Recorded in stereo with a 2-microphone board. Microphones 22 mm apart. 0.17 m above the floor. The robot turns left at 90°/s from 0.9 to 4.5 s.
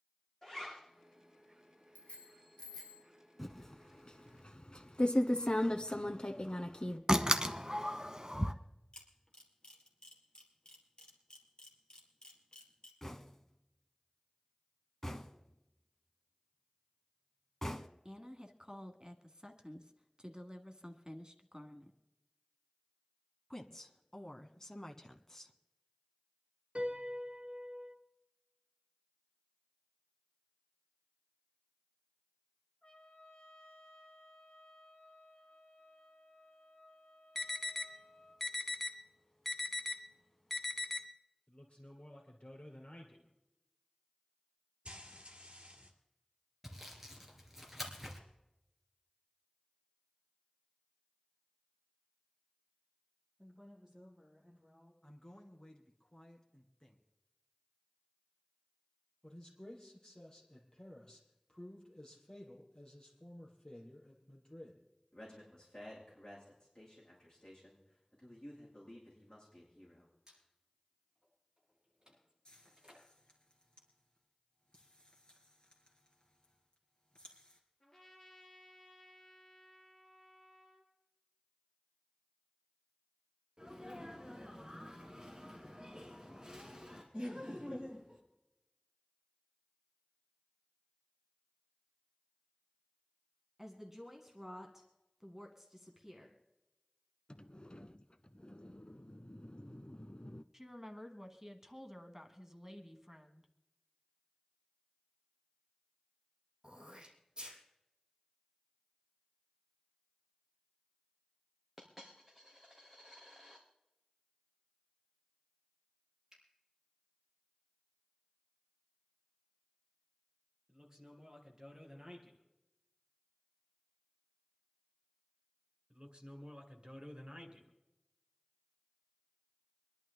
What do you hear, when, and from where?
0.4 s a zipper: 20° left (ahead or behind), 9 m
1.9 s a bicycle bell: 75° left (ahead or behind), 5 m; by 3.0 s 15° right (ahead or behind), 5 m
3.4 s typing on a keyboard: 5° left (ahead or behind), 1.0 m; by 7.0 s 45° left (ahead or behind), 1.0 m
7.1 s a door slam: 30° right (ahead or behind), 0.8 m
8.9 s a camera shutter: 40° left (ahead or behind), 3 m
13.0 s knocking: 20° left (ahead or behind), 0.9 m
18.1 s a woman speaking: 35° right (ahead or behind), 1.4 m
23.5 s a woman speaking: 20° left (ahead or behind), 1.2 m
26.8 s a piano: 50° right (ahead or behind), 1.7 m
32.8 s a trumpet: 55° left (ahead or behind), 1.9 m
37.4 s an alarm: 15° left (ahead or behind), 1.2 m
41.5 s a man speaking: 60° left (ahead or behind), 3 m
44.9 s frying: 60° right (ahead or behind), 2 m
46.6 s sawing: 10° right (ahead or behind), 3 m
53.4 s a woman speaking: 10° right (ahead or behind), 7 m
55.0 s a man speaking: 35° left (ahead or behind), 3 m
59.2 s a man speaking: 30° left (ahead or behind), 4.5 m
65.1 s a man speaking: 40° left (ahead or behind), 9 m
70.3 s a squeak: 25° right (ahead or behind), 9 m
72.5 s frying: 40° left (ahead or behind), 3.5 m
77.8 s a trumpet: 20° left (ahead or behind), 4 m
83.6 s a sneeze: 30° right (ahead or behind), 1.9 m
87.1 s laughter: 35° right (ahead or behind), 4 m
93.6 s a woman speaking: 15° right (ahead or behind), 1.8 m
97.3 s a sliding door: 50° left (ahead or behind), 0.6 m
100.5 s a woman speaking: 20° right (ahead or behind), 1.3 m
106.6 s throat clearing: 40° right (ahead or behind), 3 m
111.8 s a dropped coin: 5° right (ahead or behind), 3 m
116.3 s a finger snap: 25° right (ahead or behind), 4.5 m
120.7 s a man speaking: 20° right (ahead or behind), 3.5 m
125.9 s a man speaking: 45° right (ahead or behind), 2.5 m